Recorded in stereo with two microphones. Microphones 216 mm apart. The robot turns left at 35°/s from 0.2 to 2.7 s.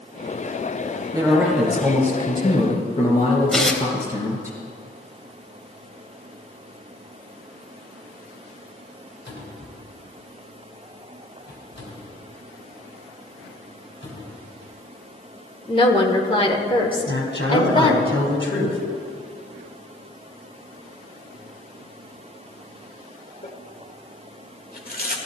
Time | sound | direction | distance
1.1 | a man speaking | 165° right | 2.5 m
3.5 | tearing paper | 5° left (ahead or behind) | 0.9 m
9.3 | a cupboard door | 55° left (ahead or behind) | 2.5 m
15.7 | a woman speaking | 25° left (ahead or behind) | 1.1 m
17.1 | a woman speaking | 55° left (ahead or behind) | 2.5 m
23.4 | crumpling | 45° left (ahead or behind) | 1.5 m